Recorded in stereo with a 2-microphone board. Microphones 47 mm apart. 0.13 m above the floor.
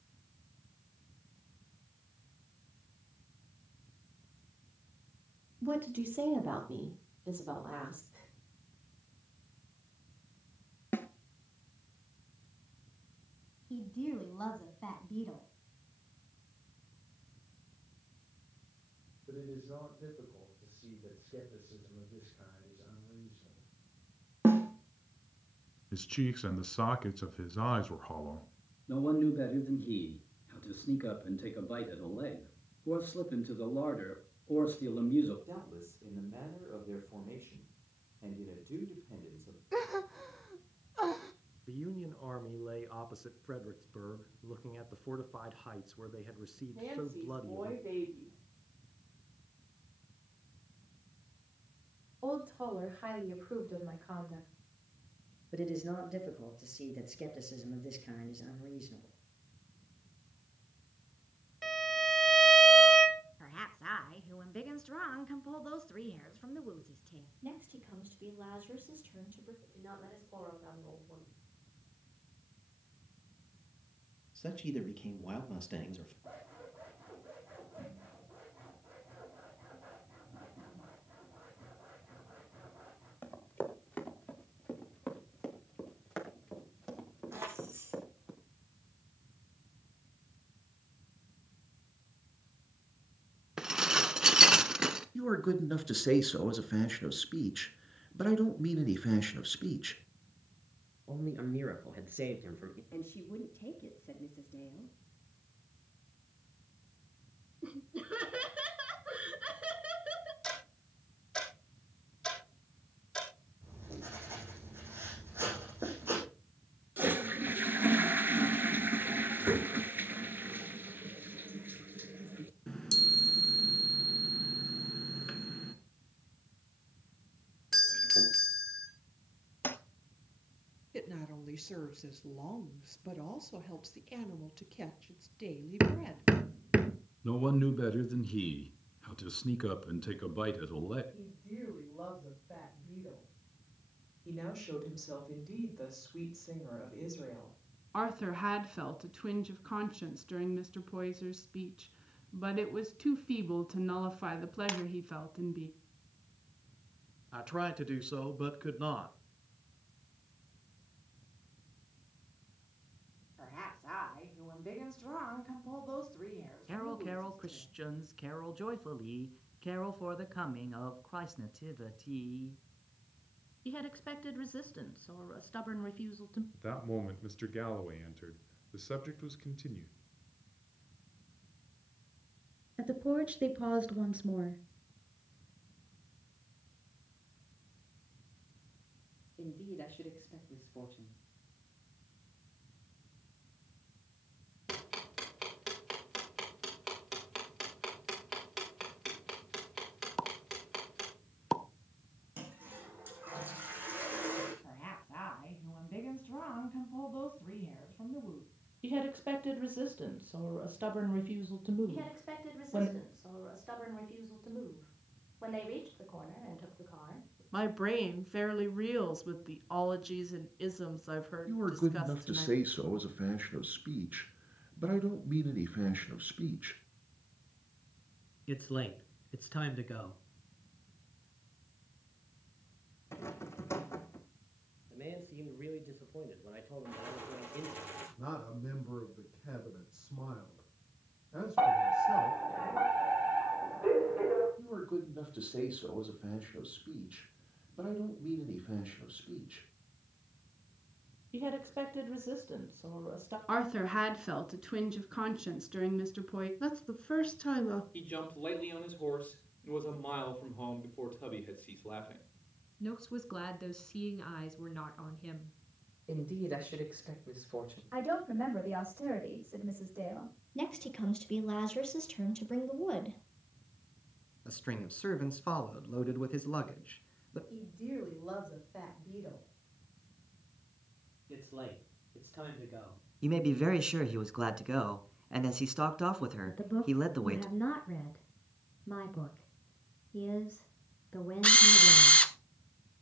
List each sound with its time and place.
5.6 s a woman speaking: 45° right (ahead or behind), 3 m; by 8.3 s 35° right (ahead or behind), 6.5 m
10.9 s a snare drum: 50° left (ahead or behind), 0.9 m
13.7 s a woman speaking: 20° left (ahead or behind), 4.5 m
19.3 s a man speaking: 45° right (ahead or behind), 7 m
24.4 s a snare drum: 60° right (ahead or behind), 1.8 m
25.9 s a man speaking: 15° left (ahead or behind), 1.1 m
28.9 s a man speaking: 45° left (ahead or behind), 2.5 m
35.5 s a man speaking: 70° right (ahead or behind), 4.5 m
39.7 s a gasp: centre (ahead or behind), 1.1 m
41.7 s a man speaking: 10° right (ahead or behind), 1.3 m
46.8 s a woman speaking: 60° right (ahead or behind), 5 m
52.2 s a woman speaking: 35° right (ahead or behind), 6 m
55.5 s a man speaking: 15° right (ahead or behind), 3 m
61.6 s a violin: 5° left (ahead or behind), 1.5 m
63.4 s a woman speaking: 15° left (ahead or behind), 1.4 m
67.4 s a woman speaking: 45° right (ahead or behind), 4.5 m
69.6 s a woman speaking: 55° right (ahead or behind), 8.5 m
74.3 s a man speaking: 15° left (ahead or behind), 3 m
76.2 s scissors: 50° right (ahead or behind), 9 m
83.2 s running footsteps: 40° left (ahead or behind), 3.5 m; by 88.3 s centre (ahead or behind), 5.5 m
87.3 s keys jangling: 65° right (ahead or behind), 4.5 m
93.6 s dishes clattering: 15° right (ahead or behind), 0.8 m
95.2 s a man speaking: 5° right (ahead or behind), 1.5 m
101.1 s a man speaking: 50° right (ahead or behind), 2 m
102.9 s a woman speaking: 45° left (ahead or behind), 2 m
107.6 s laughter: 30° right (ahead or behind), 1.3 m
110.4 s ticking: 10° left (ahead or behind), 4.5 m
113.6 s writing: 60° right (ahead or behind), 6.5 m
117.0 s a toilet flushing: 50° right (ahead or behind), 0.8 m
122.7 s a chime: 10° left (ahead or behind), 1.4 m
127.7 s a doorbell: 5° left (ahead or behind), 3.5 m
129.6 s a toilet flushing: 50° left (ahead or behind), 0.5 m
130.9 s a woman speaking: 5° right (ahead or behind), 2 m
135.8 s hammering: 30° right (ahead or behind), 1.1 m
137.2 s a man speaking: 15° left (ahead or behind), 1.3 m
141.1 s a woman speaking: centre (ahead or behind), 10 m
144.2 s a woman speaking: 5° right (ahead or behind), 7.5 m
147.9 s a woman speaking: 20° right (ahead or behind), 1.3 m
154.7 s a ringtone: 25° left (ahead or behind), 2.0 m
157.3 s a man speaking: 20° right (ahead or behind), 1.4 m
163.4 s a woman speaking: 5° left (ahead or behind), 5 m
166.7 s a man speaking: 10° right (ahead or behind), 1.1 m
173.7 s a woman speaking: 30° left (ahead or behind), 1.2 m
176.5 s a man speaking: 5° left (ahead or behind), 1.7 m
182.8 s a woman speaking: 30° right (ahead or behind), 2 m
189.4 s a man speaking: 30° left (ahead or behind), 3.5 m
194.7 s ticking: 5° right (ahead or behind), 6 m
200.2 s a pop: 5° left (ahead or behind), 0.5 m
202.4 s a toilet flushing: 45° right (ahead or behind), 3.5 m
204.6 s a woman speaking: 45° left (ahead or behind), 3.5 m
208.8 s a woman speaking: 40° right (ahead or behind), 3 m
211.9 s a woman speaking: 15° right (ahead or behind), 7 m
217.5 s a woman speaking: 5° right (ahead or behind), 1.3 m
221.5 s a man speaking: 40° right (ahead or behind), 1.9 m
228.5 s a man speaking: 35° left (ahead or behind), 1.3 m
233.1 s a rattle: 85° left, 1.4 m
234.9 s a man speaking: 55° right (ahead or behind), 2.5 m
236.8 s keys jangling: 35° right (ahead or behind), 7.5 m
238.2 s a man speaking: 20° right (ahead or behind), 5.5 m
241.6 s a fire alarm: 40° right (ahead or behind), 6.5 m
244.6 s a man speaking: 30° right (ahead or behind), 4.5 m
251.3 s a woman speaking: 55° right (ahead or behind), 3.5 m
253.5 s a woman speaking: 15° right (ahead or behind), 1.5 m
256.6 s a woman speaking: 20° left (ahead or behind), 1.9 m
257.9 s a man speaking: 30° left (ahead or behind), 3.5 m
262.8 s a woman speaking: 15° left (ahead or behind), 1.4 m
266.1 s a man speaking: 30° right (ahead or behind), 7 m
267.9 s a woman speaking: 50° right (ahead or behind), 7 m
270.6 s a woman speaking: 15° left (ahead or behind), 2.5 m
274.4 s a man speaking: 30° left (ahead or behind), 1.5 m
277.5 s a woman speaking: 20° right (ahead or behind), 6.5 m
281.3 s a man speaking: 50° right (ahead or behind), 5 m
283.2 s a man speaking: 15° right (ahead or behind), 1.3 m
286.5 s a woman speaking: 30° left (ahead or behind), 1.4 m
291.4 s a drill: 30° left (ahead or behind), 0.5 m